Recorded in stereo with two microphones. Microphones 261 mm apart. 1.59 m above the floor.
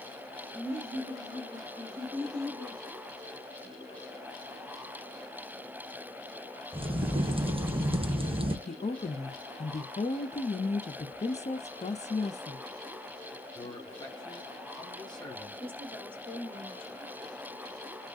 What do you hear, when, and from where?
0.5 s laughter: 55° right (ahead or behind), 1.5 m; by 2.8 s 15° right (ahead or behind), 2.0 m
6.7 s a crack: 20° right (ahead or behind), 0.6 m
8.7 s a woman speaking: 25° left (ahead or behind), 0.5 m
13.6 s a man speaking: 15° left (ahead or behind), 1.7 m
15.6 s a woman speaking: 10° right (ahead or behind), 1.7 m